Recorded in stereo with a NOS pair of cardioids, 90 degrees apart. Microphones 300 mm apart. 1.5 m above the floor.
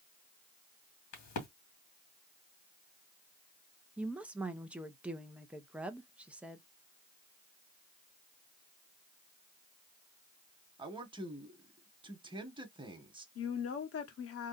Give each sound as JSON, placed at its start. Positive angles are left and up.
{"t": 1.1, "sound": "a crack", "azimuth_deg": 70, "distance_m": 2.5}
{"t": 4.0, "sound": "a woman speaking", "azimuth_deg": -5, "distance_m": 0.8}
{"t": 10.8, "sound": "a man speaking", "azimuth_deg": -15, "distance_m": 1.6}
{"t": 13.3, "sound": "a woman speaking", "azimuth_deg": 50, "distance_m": 1.3}